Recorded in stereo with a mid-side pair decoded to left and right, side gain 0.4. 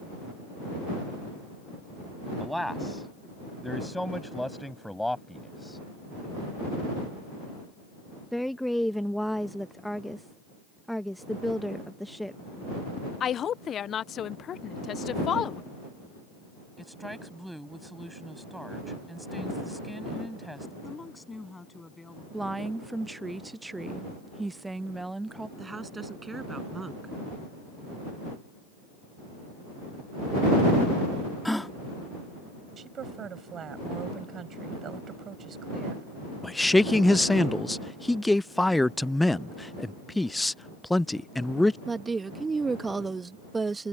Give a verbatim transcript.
Alas, there is so much lusting for loftiness. Very grave and wise looked Argus, Argus, the builder of the ship. I hope they are not so impertinent as to follow him. It strikes blue with solution of starch and stains the skin and intestines. The monks knew how to avail them. Flying from tree to tree, he sang melancholy. The house doesn't care about Monk. She preferred a flat, more open country that left approaches clear. By shaking his sandals, he gave fire to men and peace, plenty, and rich. My dear, can you recall those verses?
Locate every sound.
2.4 s a man speaking: 5° left; by 5.8 s 10° left
8.3 s a woman speaking: 5° left
13.2 s a woman speaking: 65° left
16.8 s a woman speaking: 5° right
20.8 s a woman speaking: 25° left
22.3 s a woman speaking: 15° right
25.6 s a woman speaking: 30° right
31.4 s a gasp: 5° left
32.8 s a woman speaking: 60° right
36.4 s a man speaking: 10° left
41.9 s a woman speaking: 30° right